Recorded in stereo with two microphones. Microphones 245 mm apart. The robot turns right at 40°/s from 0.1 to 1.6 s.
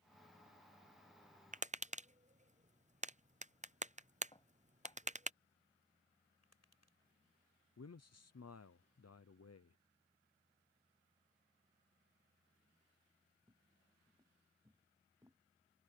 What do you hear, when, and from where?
1.5 s tapping: 30° right (ahead or behind)
4.3 s dishes clattering: 20° left (ahead or behind)
6.4 s tapping: 85° left
7.8 s a man speaking: 75° left (ahead or behind)
13.3 s footsteps: 15° right (ahead or behind)